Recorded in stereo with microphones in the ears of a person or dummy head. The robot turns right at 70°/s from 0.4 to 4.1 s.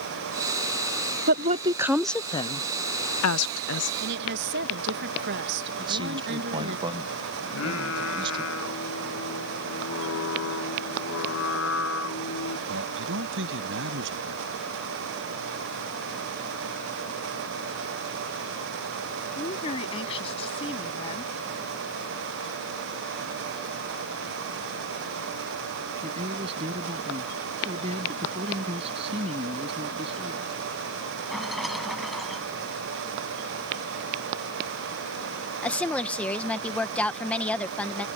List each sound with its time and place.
1.3 s a woman speaking: 50° right (ahead or behind); by 3.9 s 45° left (ahead or behind)
4.0 s a woman speaking: 60° right (ahead or behind); by 6.8 s 55° right (ahead or behind)
5.8 s a man speaking: 25° right (ahead or behind)
7.4 s singing: 80° left
12.7 s a man speaking: 65° right (ahead or behind)
19.4 s a woman speaking: 35° left (ahead or behind)
26.0 s a man speaking: 30° right (ahead or behind)
31.3 s a rattle: centre (ahead or behind)
35.6 s a woman speaking: 10° left (ahead or behind)